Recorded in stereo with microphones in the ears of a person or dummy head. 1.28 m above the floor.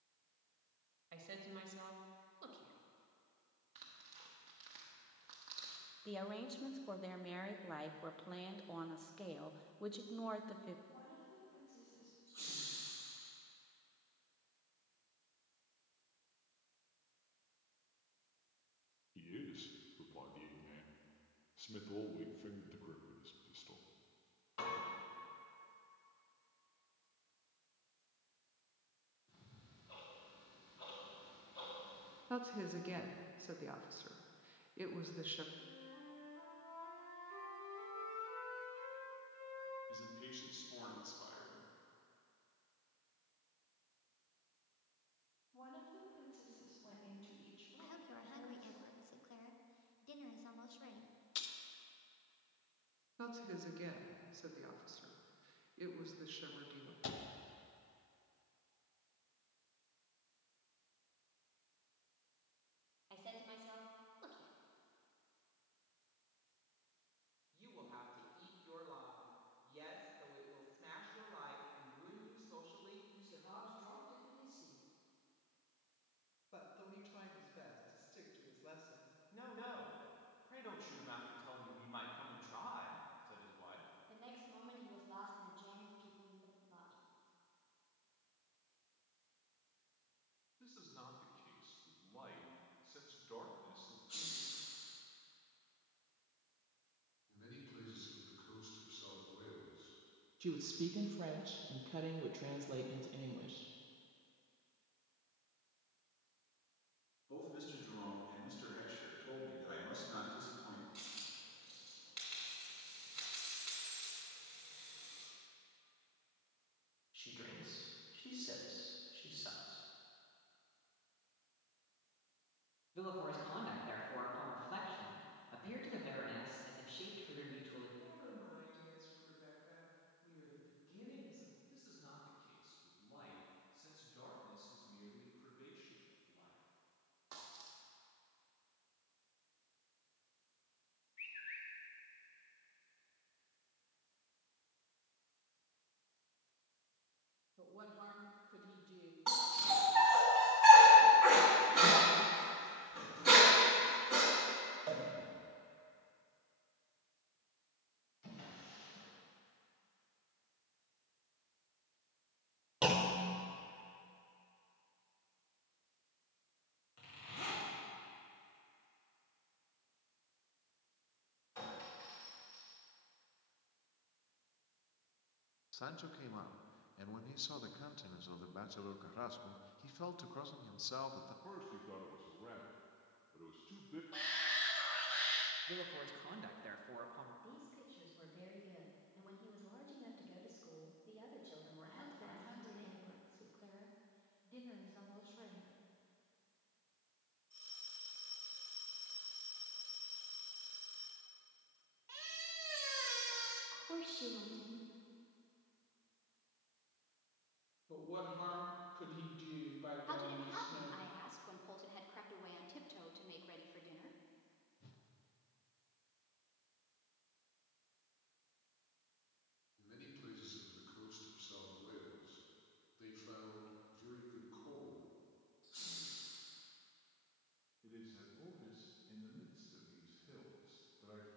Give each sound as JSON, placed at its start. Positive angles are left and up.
{"t": 1.1, "sound": "a woman speaking", "side_deg": -40, "distance_m": 1.0}
{"t": 3.8, "sound": "tearing paper", "side_deg": -35, "distance_m": 0.8}
{"t": 6.0, "sound": "a woman speaking", "side_deg": -10, "distance_m": 0.5}
{"t": 10.9, "sound": "a woman speaking", "side_deg": 50, "distance_m": 2.5}
{"t": 12.3, "sound": "laughter", "side_deg": 5, "distance_m": 2.5}
{"t": 19.1, "sound": "a man speaking", "side_deg": 30, "distance_m": 0.7}
{"t": 24.6, "sound": "a piano", "side_deg": 65, "distance_m": 2.0}
{"t": 29.3, "sound": "ticking", "side_deg": 20, "distance_m": 2.0}
{"t": 32.3, "sound": "a woman speaking", "side_deg": -5, "distance_m": 0.5}
{"t": 35.5, "sound": "a flute", "side_deg": 85, "distance_m": 3.0}
{"t": 39.9, "sound": "a man speaking", "side_deg": 65, "distance_m": 1.7}
{"t": 45.5, "sound": "a woman speaking", "side_deg": 25, "distance_m": 2.5}
{"t": 47.8, "sound": "a woman speaking", "side_deg": 80, "distance_m": 0.9}
{"t": 51.4, "sound": "keys jangling", "side_deg": 70, "distance_m": 0.7}
{"t": 53.2, "sound": "a woman speaking", "side_deg": -65, "distance_m": 0.9}
{"t": 57.0, "sound": "a door slam", "side_deg": 70, "distance_m": 0.7}
{"t": 63.1, "sound": "a woman speaking", "side_deg": -35, "distance_m": 1.1}
{"t": 67.5, "sound": "a woman speaking", "side_deg": -25, "distance_m": 1.7}
{"t": 73.1, "sound": "a woman speaking", "side_deg": 35, "distance_m": 2.0}
{"t": 76.5, "sound": "a woman speaking", "side_deg": 30, "distance_m": 1.7}
{"t": 79.3, "sound": "a man speaking", "side_deg": 10, "distance_m": 1.4}
{"t": 84.1, "sound": "a woman speaking", "side_deg": -35, "distance_m": 1.7}
{"t": 90.6, "sound": "a man speaking", "side_deg": 0, "distance_m": 1.5}
{"t": 94.1, "sound": "laughter", "side_deg": 25, "distance_m": 1.3}
{"t": 97.3, "sound": "a man speaking", "side_deg": 65, "distance_m": 3.0}
{"t": 100.4, "sound": "a woman speaking", "side_deg": -45, "distance_m": 0.5}
{"t": 107.3, "sound": "a man speaking", "side_deg": 70, "distance_m": 3.0}
{"t": 111.0, "sound": "a dropped coin", "side_deg": -10, "distance_m": 3.0}
{"t": 117.1, "sound": "a man speaking", "side_deg": 20, "distance_m": 2.0}
{"t": 123.0, "sound": "a man speaking", "side_deg": 30, "distance_m": 2.5}
{"t": 128.0, "sound": "a woman speaking", "side_deg": 70, "distance_m": 2.5}
{"t": 131.7, "sound": "a man speaking", "side_deg": 60, "distance_m": 2.0}
{"t": 137.3, "sound": "a dropped coin", "side_deg": -55, "distance_m": 1.1}
{"t": 141.2, "sound": "a bird", "side_deg": 30, "distance_m": 0.9}
{"t": 147.6, "sound": "a woman speaking", "side_deg": -50, "distance_m": 0.8}
{"t": 149.3, "sound": "a dog barking", "side_deg": -5, "distance_m": 2.5}
{"t": 154.9, "sound": "a pop", "side_deg": -35, "distance_m": 1.0}
{"t": 158.2, "sound": "a drawer", "side_deg": 50, "distance_m": 2.5}
{"t": 162.8, "sound": "a clunk", "side_deg": 5, "distance_m": 0.8}
{"t": 167.0, "sound": "a zipper", "side_deg": 45, "distance_m": 1.9}
{"t": 171.6, "sound": "a clink", "side_deg": 10, "distance_m": 1.9}
{"t": 175.7, "sound": "a man speaking", "side_deg": 75, "distance_m": 0.6}
{"t": 181.4, "sound": "a man speaking", "side_deg": 0, "distance_m": 0.7}
{"t": 184.1, "sound": "a shout", "side_deg": 0, "distance_m": 1.1}
{"t": 185.7, "sound": "a man speaking", "side_deg": -45, "distance_m": 0.6}
{"t": 187.4, "sound": "a woman speaking", "side_deg": 5, "distance_m": 1.6}
{"t": 191.8, "sound": "a woman speaking", "side_deg": 5, "distance_m": 1.7}
{"t": 197.5, "sound": "a bell", "side_deg": 35, "distance_m": 2.5}
{"t": 202.1, "sound": "a squeak", "side_deg": -20, "distance_m": 0.7}
{"t": 203.7, "sound": "a woman speaking", "side_deg": -15, "distance_m": 1.5}
{"t": 207.9, "sound": "a woman speaking", "side_deg": 35, "distance_m": 2.0}
{"t": 210.1, "sound": "a woman speaking", "side_deg": 20, "distance_m": 0.8}
{"t": 214.8, "sound": "a whoosh", "side_deg": 60, "distance_m": 0.7}
{"t": 219.8, "sound": "a man speaking", "side_deg": 80, "distance_m": 2.5}
{"t": 225.6, "sound": "laughter", "side_deg": 60, "distance_m": 3.0}
{"t": 227.8, "sound": "a man speaking", "side_deg": -5, "distance_m": 1.1}